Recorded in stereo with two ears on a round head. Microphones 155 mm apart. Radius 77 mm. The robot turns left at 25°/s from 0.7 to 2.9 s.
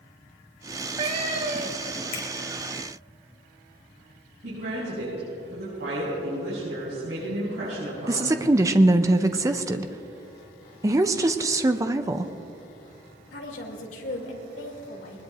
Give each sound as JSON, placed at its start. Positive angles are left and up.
{"t": 0.7, "sound": "a cat meowing", "azimuth_deg": -45, "distance_m": 1.3}
{"t": 2.1, "sound": "a finger snap", "side_deg": 75, "distance_m": 4.0}
{"t": 4.4, "sound": "a woman speaking", "side_deg": -65, "distance_m": 6.0}
{"t": 8.1, "sound": "a woman speaking", "side_deg": -20, "distance_m": 0.6}
{"t": 13.3, "sound": "a woman speaking", "side_deg": 80, "distance_m": 3.0}